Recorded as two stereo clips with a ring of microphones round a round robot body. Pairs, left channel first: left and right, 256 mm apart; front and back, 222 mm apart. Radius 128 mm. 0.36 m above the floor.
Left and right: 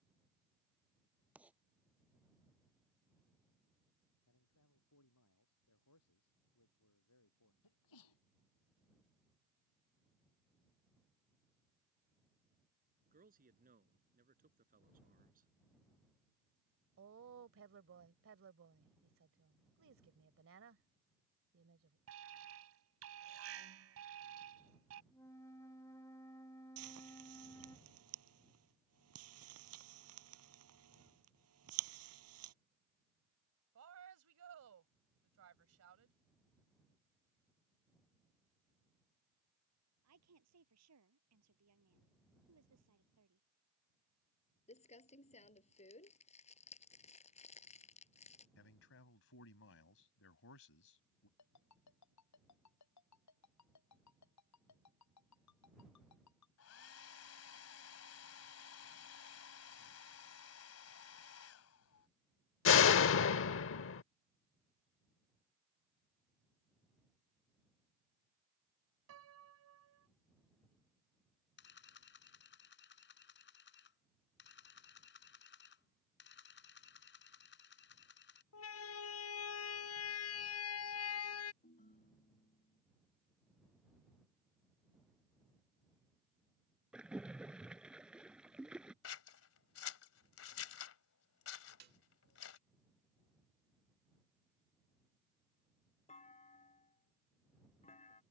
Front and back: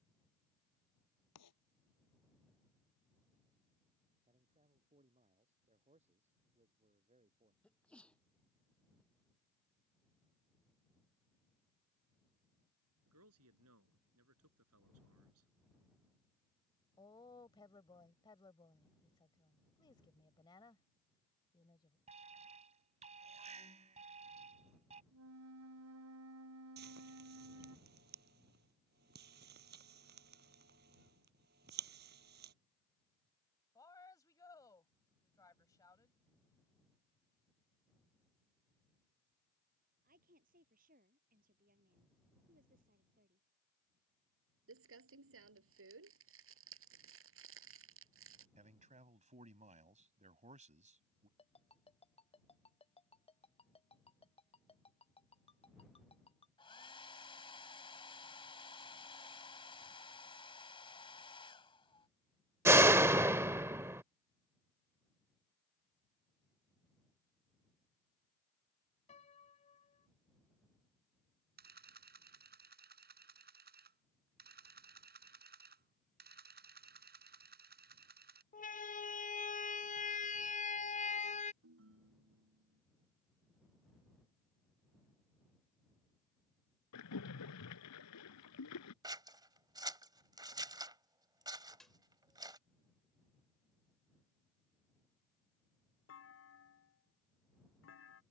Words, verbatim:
Having traveled forty miles, their horses, which were very poor, girls he had known never took the fellow's arms. Oh, peddler boy, peddler boy, he said to him, please give me a banana. The image of it. Far as we go, the driver shouted. I can't say for sure, answered the young man, who was this side of thirty. Disgusting sound of food? Having traveled forty miles, their horses...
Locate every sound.
1.4 s writing: 5° right
4.3 s a man speaking: 120° left
7.6 s a sneeze: 85° left
13.1 s a man speaking: 150° right
17.0 s a woman speaking: 70° right
22.1 s an alarm: 115° right
25.1 s a flute: 170° left
26.8 s frying: 125° right
33.8 s a woman speaking: 75° right
40.0 s a woman speaking: 120° right
44.7 s crumpling: 155° left
48.6 s a man speaking: 125° left
51.4 s a ringtone: 65° left
56.6 s a hair dryer: 65° left
62.6 s a door slam: 105° left
69.1 s a piano: 65° right
71.6 s a camera shutter: 135° left
78.5 s a siren: 55° left; by 81.5 s 60° left
81.6 s a ringtone: 150° left
86.9 s a splash: 5° right
89.0 s scissors: 110° left
91.8 s a snare drum: 85° right
96.1 s a clunk: 25° left